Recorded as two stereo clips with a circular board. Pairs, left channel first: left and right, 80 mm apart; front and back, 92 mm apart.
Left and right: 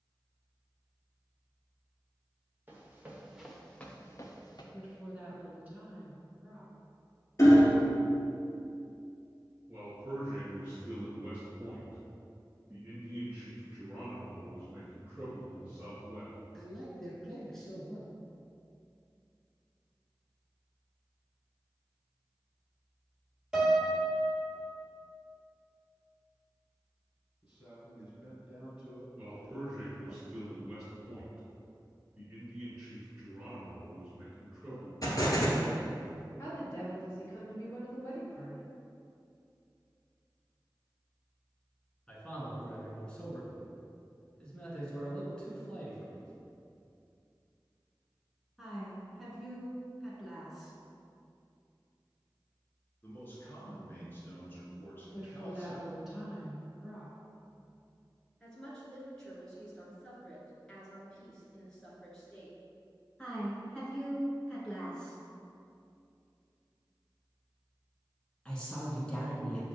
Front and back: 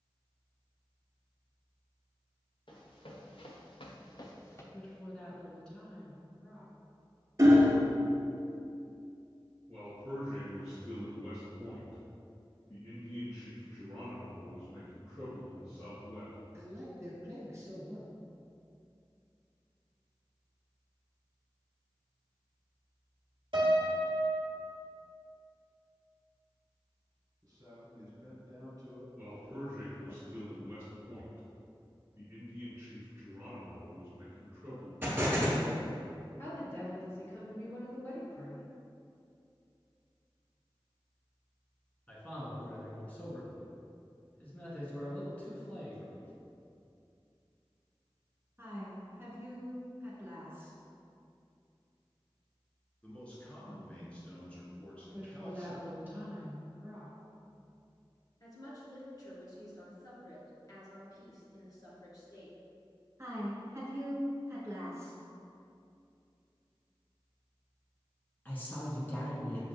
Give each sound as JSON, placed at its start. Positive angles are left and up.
{"t": 2.7, "sound": "running footsteps", "azimuth_deg": -25, "distance_m": 1.2}
{"t": 4.7, "sound": "a woman speaking", "azimuth_deg": -70, "distance_m": 1.1}
{"t": 7.4, "sound": "hammering", "azimuth_deg": 130, "distance_m": 0.7}
{"t": 9.7, "sound": "a man speaking", "azimuth_deg": -30, "distance_m": 1.6}
{"t": 16.5, "sound": "a man speaking", "azimuth_deg": 175, "distance_m": 1.6}
{"t": 23.5, "sound": "a piano", "azimuth_deg": -170, "distance_m": 1.0}
{"t": 27.4, "sound": "a man speaking", "azimuth_deg": -165, "distance_m": 1.6}
{"t": 29.1, "sound": "a man speaking", "azimuth_deg": -155, "distance_m": 1.8}
{"t": 35.0, "sound": "an explosion", "azimuth_deg": 115, "distance_m": 1.0}
{"t": 36.4, "sound": "a woman speaking", "azimuth_deg": 40, "distance_m": 1.3}
{"t": 42.1, "sound": "a man speaking", "azimuth_deg": 35, "distance_m": 1.0}
{"t": 48.6, "sound": "a woman speaking", "azimuth_deg": 180, "distance_m": 1.2}
{"t": 53.0, "sound": "a man speaking", "azimuth_deg": 65, "distance_m": 1.1}
{"t": 55.1, "sound": "a woman speaking", "azimuth_deg": -165, "distance_m": 1.5}
{"t": 58.4, "sound": "a woman speaking", "azimuth_deg": 15, "distance_m": 1.4}
{"t": 63.2, "sound": "a woman speaking", "azimuth_deg": 160, "distance_m": 1.3}
{"t": 68.5, "sound": "a woman speaking", "azimuth_deg": 30, "distance_m": 1.1}